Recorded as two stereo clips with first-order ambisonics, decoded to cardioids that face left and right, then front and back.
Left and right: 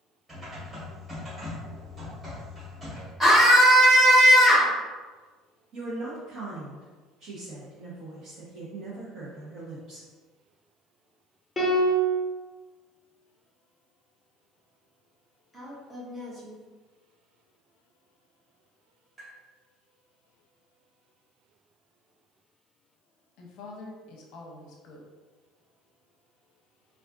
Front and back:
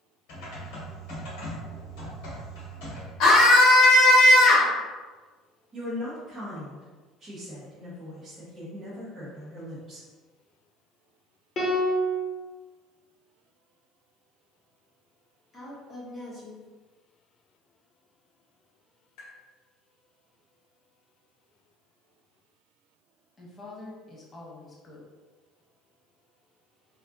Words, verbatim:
"You're not kind," she said in a voice that he had never heard on her lips. Out of Nazareth. And Father is always good.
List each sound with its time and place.
0.3 s typing on a keyboard: 15° right, 1.5 m
3.2 s a scream: 15° right, 1.4 m
5.7 s a woman speaking: 115° right, 0.8 m
11.6 s a piano: 25° left, 0.6 m
15.5 s a woman speaking: 40° right, 0.8 m
19.2 s tapping: 20° right, 1.1 m
23.4 s a woman speaking: 70° left, 0.6 m